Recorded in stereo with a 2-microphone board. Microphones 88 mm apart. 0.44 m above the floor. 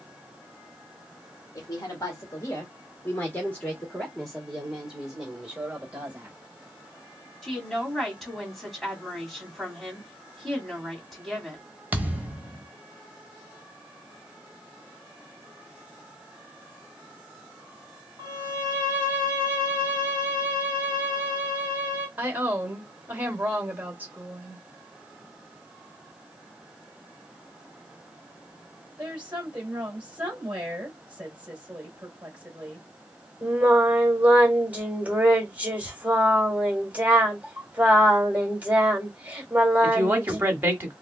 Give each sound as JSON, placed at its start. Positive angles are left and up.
{"t": 1.6, "sound": "a woman speaking", "side_deg": 40, "distance_m": 1.6}
{"t": 7.4, "sound": "a woman speaking", "side_deg": 0, "distance_m": 2.5}
{"t": 11.9, "sound": "a thud", "side_deg": -20, "distance_m": 1.1}
{"t": 18.2, "sound": "a violin", "side_deg": -15, "distance_m": 2.5}
{"t": 22.2, "sound": "a woman speaking", "side_deg": -20, "distance_m": 1.7}
{"t": 29.0, "sound": "a woman speaking", "side_deg": -20, "distance_m": 2.0}
{"t": 33.4, "sound": "singing", "side_deg": -15, "distance_m": 1.8}
{"t": 39.8, "sound": "a man speaking", "side_deg": -25, "distance_m": 1.2}